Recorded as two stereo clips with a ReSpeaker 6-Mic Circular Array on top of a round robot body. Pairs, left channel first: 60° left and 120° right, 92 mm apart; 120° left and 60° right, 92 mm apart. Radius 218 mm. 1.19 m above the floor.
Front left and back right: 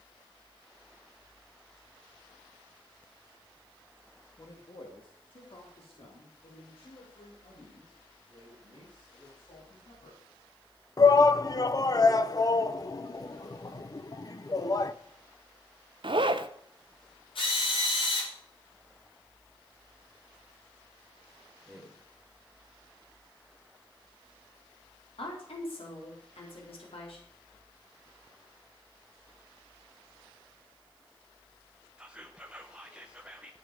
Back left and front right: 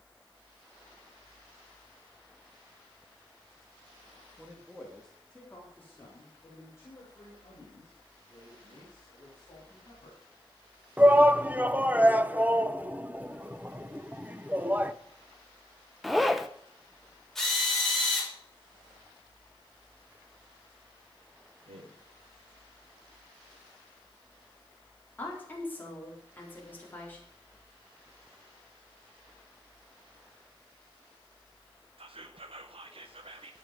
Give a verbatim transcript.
When it boils, take off the scum and then two or three onions, grated mace, or salt and pepper. Drop your asshole! Keep the light. Heart and soul, answered Mister Fyshe.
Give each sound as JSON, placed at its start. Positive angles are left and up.
{"t": 4.4, "sound": "a man speaking", "azimuth_deg": 10, "distance_m": 2.5}
{"t": 11.0, "sound": "a shout", "azimuth_deg": 10, "distance_m": 0.9}
{"t": 16.0, "sound": "a zipper", "azimuth_deg": -150, "distance_m": 0.9}
{"t": 17.4, "sound": "a drill", "azimuth_deg": 35, "distance_m": 5.0}
{"t": 21.6, "sound": "a man speaking", "azimuth_deg": -35, "distance_m": 4.0}
{"t": 25.2, "sound": "a woman speaking", "azimuth_deg": 50, "distance_m": 4.0}
{"t": 32.0, "sound": "whispering", "azimuth_deg": -40, "distance_m": 0.9}